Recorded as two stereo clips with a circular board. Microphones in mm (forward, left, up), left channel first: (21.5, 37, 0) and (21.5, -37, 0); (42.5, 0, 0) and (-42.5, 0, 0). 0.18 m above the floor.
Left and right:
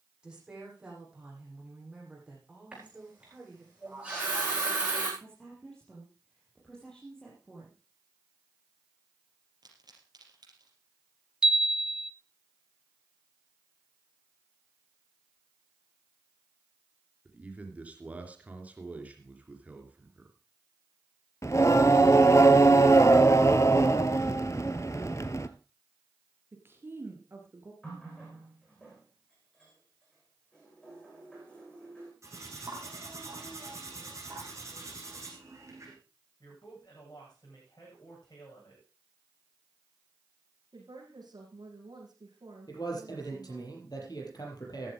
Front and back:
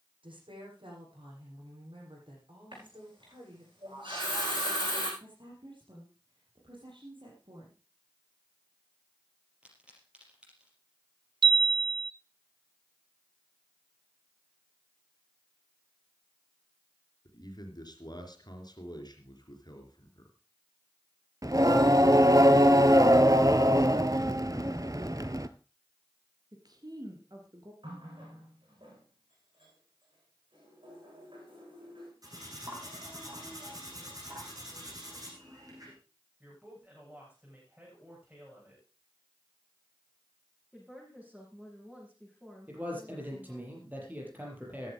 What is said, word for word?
Despair fell upon him when he remembered that all his little party had fallen. As Abner spoke, the procession set forth. But even this last consolation was withheld from her. The king of the gold. You're both at a loss to make head or tail of it. She burned herself more than once before. It was evident to me that he had come prepared.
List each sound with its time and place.
0.2 s a woman speaking: 170° right, 9.5 m
2.7 s a running tap: 165° right, 10 m
5.2 s a woman speaking: 170° left, 5 m
9.6 s a pop: 105° right, 4.5 m
11.4 s a chime: 170° right, 0.6 m
17.2 s a man speaking: 20° right, 3 m
21.4 s singing: 135° left, 0.8 m
26.5 s a woman speaking: 145° right, 3 m
27.8 s a running tap: 165° left, 8 m
32.2 s cutlery clinking: 135° right, 6.5 m
36.4 s a woman speaking: 110° left, 9.5 m
40.7 s a woman speaking: 105° right, 6.5 m
42.7 s a man speaking: 110° left, 6 m